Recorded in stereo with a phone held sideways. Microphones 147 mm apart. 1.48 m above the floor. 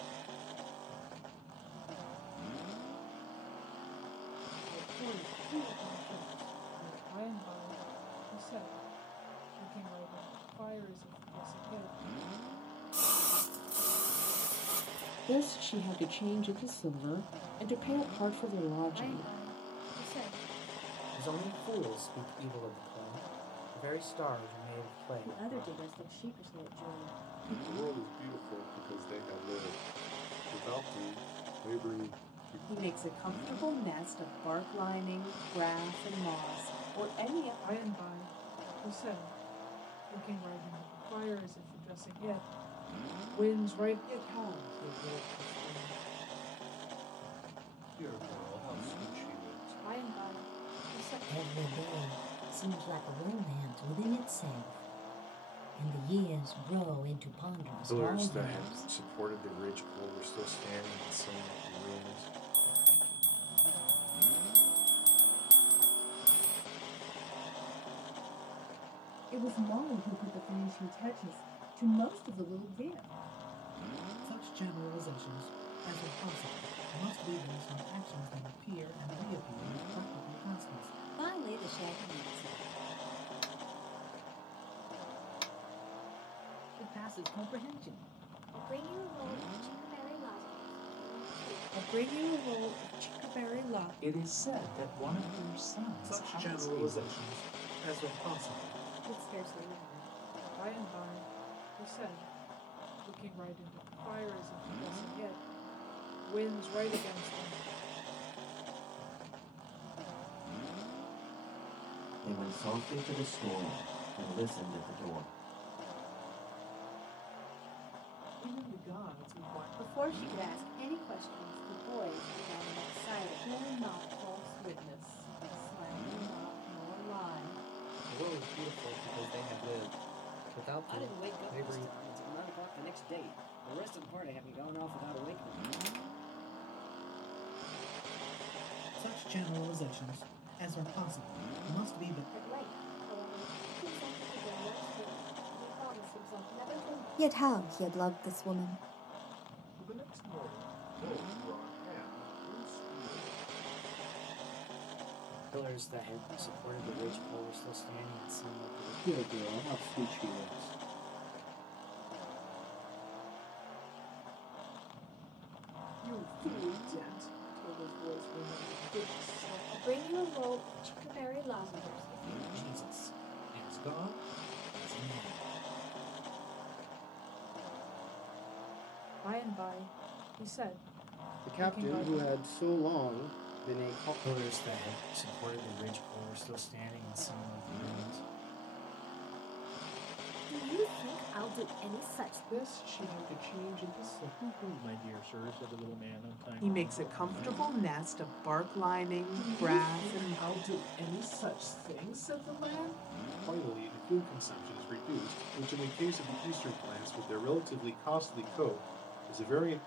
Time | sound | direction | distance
4.7 | a woman speaking | 60° left (ahead or behind) | 0.7 m
7.1 | a woman speaking | 30° right (ahead or behind) | 1.8 m
12.9 | a splash | 10° right (ahead or behind) | 1.7 m
15.3 | a woman speaking | 40° left (ahead or behind) | 0.6 m
18.9 | a woman speaking | 65° left (ahead or behind) | 0.9 m
21.2 | a man speaking | 30° left (ahead or behind) | 0.9 m
25.2 | a woman speaking | 20° left (ahead or behind) | 2 m
27.7 | a man speaking | 20° left (ahead or behind) | 1.0 m
32.7 | a woman speaking | 35° left (ahead or behind) | 1.0 m
37.6 | a woman speaking | centre (ahead or behind) | 1.7 m
44.1 | a woman speaking | 25° right (ahead or behind) | 1.7 m
48.0 | a man speaking | 15° right (ahead or behind) | 2.0 m
49.8 | a woman speaking | 20° right (ahead or behind) | 1.8 m
51.3 | a woman speaking | 35° right (ahead or behind) | 1.2 m
57.9 | a man speaking | 15° left (ahead or behind) | 1.2 m
62.5 | a bell | 20° right (ahead or behind) | 0.6 m
69.3 | a woman speaking | 55° right (ahead or behind) | 1.2 m
74.2 | a man speaking | 35° right (ahead or behind) | 1.2 m
81.2 | a woman speaking | 35° left (ahead or behind) | 0.9 m
83.4 | tapping | 35° left (ahead or behind) | 0.7 m
86.8 | a man speaking | 10° left (ahead or behind) | 0.6 m
88.5 | a woman speaking | 5° left (ahead or behind) | 1.9 m
91.7 | a woman speaking | 75° right (ahead or behind) | 0.6 m
94.0 | a woman speaking | 20° right (ahead or behind) | 2.5 m
96.0 | a man speaking | 20° right (ahead or behind) | 2 m
99.1 | a woman speaking | 30° right (ahead or behind) | 2 m
100.6 | a woman speaking | 10° left (ahead or behind) | 1.3 m
106.9 | a snare drum | 55° left (ahead or behind) | 1.0 m
112.2 | a man speaking | 5° right (ahead or behind) | 1.4 m
118.4 | a woman speaking | 20° right (ahead or behind) | 1.5 m
119.8 | a woman speaking | 10° left (ahead or behind) | 2 m
123.5 | a woman speaking | 30° right (ahead or behind) | 1.0 m
128.1 | a man speaking | 90° right | 0.8 m
130.9 | a man speaking | 55° left (ahead or behind) | 0.6 m
135.6 | a pop | 45° right (ahead or behind) | 0.9 m
139.0 | a man speaking | 55° left (ahead or behind) | 1.0 m
142.3 | a woman speaking | 35° right (ahead or behind) | 1.4 m
147.2 | a woman speaking | 20° left (ahead or behind) | 0.5 m
149.8 | a man speaking | 15° right (ahead or behind) | 1.0 m
155.5 | a man speaking | 35° right (ahead or behind) | 1.1 m
159.0 | a man speaking | 55° right (ahead or behind) | 1.3 m
166.0 | a woman speaking | 15° left (ahead or behind) | 1.0 m
169.7 | a woman speaking | 5° right (ahead or behind) | 2 m
172.5 | a man speaking | 40° right (ahead or behind) | 1.4 m
179.2 | a woman speaking | 20° right (ahead or behind) | 0.8 m
181.5 | a man speaking | 65° left (ahead or behind) | 0.6 m
184.2 | a man speaking | 50° right (ahead or behind) | 1.1 m
190.5 | a woman speaking | 10° right (ahead or behind) | 0.6 m
192.5 | a woman speaking | 25° right (ahead or behind) | 1.7 m
194.4 | a man speaking | 15° left (ahead or behind) | 1.9 m
196.6 | a woman speaking | centre (ahead or behind) | 0.8 m
199.3 | a woman speaking | 25° right (ahead or behind) | 2.5 m
203.5 | a man speaking | 10° left (ahead or behind) | 1.2 m